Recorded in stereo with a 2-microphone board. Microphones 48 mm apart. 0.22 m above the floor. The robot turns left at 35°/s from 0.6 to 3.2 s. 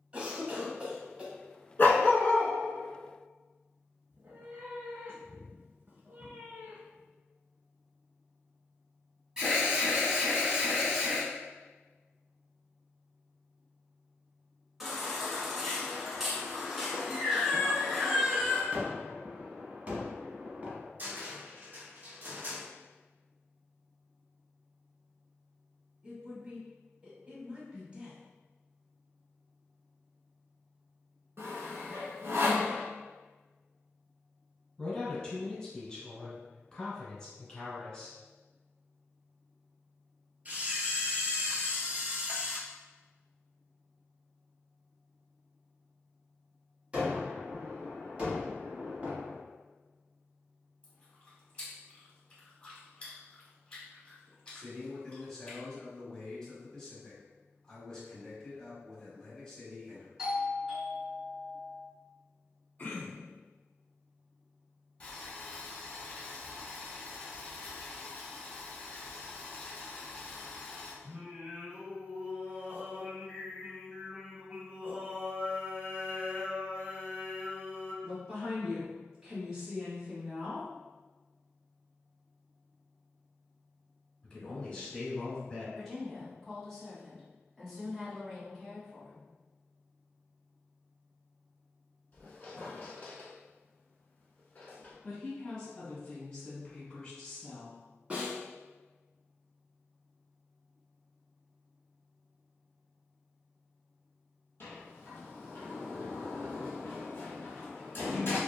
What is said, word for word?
It would be, it, it might be dead. Write out a two-minute speech on confidence and cowardice. Sitting within the sounds of the waves of the Pacific, I was connected up with Atlantic City and Look behind you. Can you see anything now? We can only stave off bed. Virginia called a servant and soon had Lorraine cared for. But he has other things than papers to sell.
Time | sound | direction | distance
0.1 | a cough | 30° right (ahead or behind) | 1.1 m
1.8 | a dog barking | 40° left (ahead or behind) | 0.7 m
4.1 | a cat meowing | 45° right (ahead or behind) | 0.6 m
9.4 | an alarm | 15° right (ahead or behind) | 1.5 m
14.8 | a baby crying | 5° right (ahead or behind) | 0.8 m
18.7 | a gunshot | 35° right (ahead or behind) | 1.0 m
21.0 | a cupboard door | 40° right (ahead or behind) | 1.4 m
26.0 | a woman speaking | 25° right (ahead or behind) | 1.0 m
31.4 | sawing | 65° right (ahead or behind) | 0.9 m
34.8 | a man speaking | 20° left (ahead or behind) | 1.3 m
40.5 | a camera shutter | 35° right (ahead or behind) | 0.6 m
46.9 | a gunshot | 30° right (ahead or behind) | 1.5 m
50.8 | chewing | 20° left (ahead or behind) | 1.2 m
54.5 | a man speaking | 15° left (ahead or behind) | 1.0 m
60.2 | a doorbell | 10° right (ahead or behind) | 1.6 m
62.8 | throat clearing | 45° left (ahead or behind) | 0.5 m
65.0 | boiling | 20° left (ahead or behind) | 1.6 m
71.0 | singing | 45° right (ahead or behind) | 1.6 m
78.0 | a woman speaking | 15° right (ahead or behind) | 1.7 m
84.2 | a man speaking | 25° left (ahead or behind) | 1.0 m
85.8 | a woman speaking | 5° left (ahead or behind) | 1.5 m
92.1 | a squeak | 35° left (ahead or behind) | 0.8 m
95.0 | a woman speaking | 15° left (ahead or behind) | 1.9 m
98.1 | a snare drum | 30° right (ahead or behind) | 1.4 m
104.6 | a sliding door | 50° left (ahead or behind) | 0.9 m